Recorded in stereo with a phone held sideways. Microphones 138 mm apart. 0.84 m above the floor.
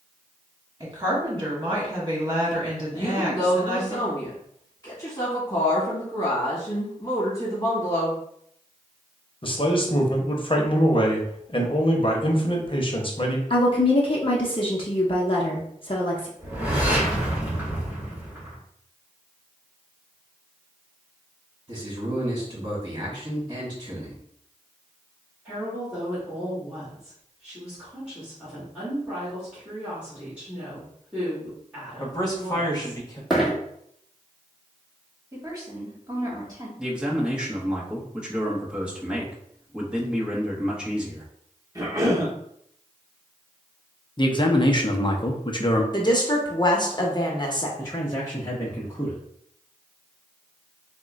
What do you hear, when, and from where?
0.8 s a woman speaking: 30° right (ahead or behind), 1.7 m
3.0 s a woman speaking: 25° left (ahead or behind), 1.7 m
9.4 s a man speaking: 40° left (ahead or behind), 0.7 m
13.5 s a woman speaking: 40° left (ahead or behind), 0.6 m
16.4 s a whoosh: 15° right (ahead or behind), 1.9 m
21.7 s a man speaking: 30° right (ahead or behind), 1.6 m
25.4 s a woman speaking: 10° right (ahead or behind), 1.8 m
32.0 s a man speaking: 30° left (ahead or behind), 1.2 m
33.3 s a dropped coin: centre (ahead or behind), 1.4 m
35.3 s a woman speaking: 25° right (ahead or behind), 1.5 m
36.8 s a man speaking: 10° right (ahead or behind), 0.9 m
41.8 s a cough: 25° right (ahead or behind), 0.9 m
44.2 s a man speaking: 35° left (ahead or behind), 0.5 m
45.9 s a woman speaking: 30° left (ahead or behind), 0.8 m
47.8 s a man speaking: 20° left (ahead or behind), 0.8 m